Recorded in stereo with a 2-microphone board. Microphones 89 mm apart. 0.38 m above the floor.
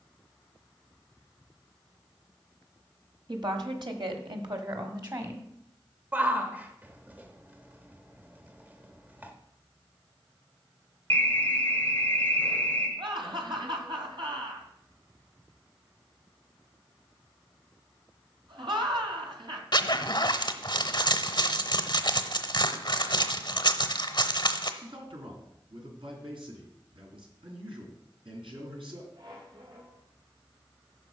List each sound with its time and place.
3.3 s a woman speaking: 60° right (ahead or behind), 1.9 m; by 5.5 s 40° right (ahead or behind), 1.9 m
6.1 s a shout: 20° right (ahead or behind), 0.9 m
11.1 s an alarm: 20° left (ahead or behind), 2 m
13.0 s laughter: 60° right (ahead or behind), 2.5 m
19.7 s a zipper: 55° left (ahead or behind), 0.9 m
24.8 s a man speaking: 70° right (ahead or behind), 3.5 m
29.1 s a squeak: 65° right (ahead or behind), 7 m